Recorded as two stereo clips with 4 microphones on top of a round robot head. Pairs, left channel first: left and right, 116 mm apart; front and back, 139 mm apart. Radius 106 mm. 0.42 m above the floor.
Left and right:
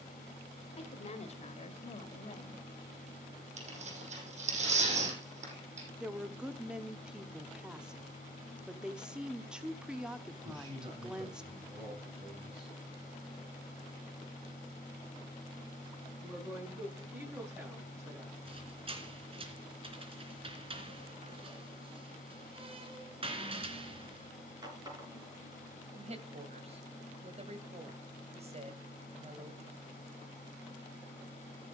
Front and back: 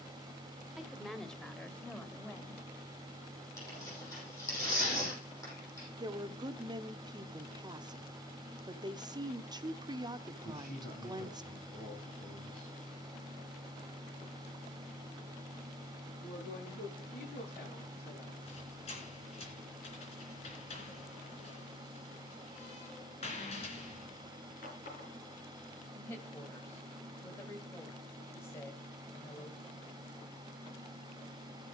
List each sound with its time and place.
0.8 s a woman speaking: 95° left, 2 m; by 2.6 s 70° left, 2.5 m
3.6 s tearing paper: 70° right, 6 m
6.0 s a woman speaking: 165° right, 1.0 m
10.4 s a man speaking: 50° right, 6.5 m
16.2 s a woman speaking: 25° right, 9 m
18.4 s a squeak: 50° right, 3 m
24.6 s a running tap: 35° right, 5 m
25.9 s a woman speaking: 70° right, 2.5 m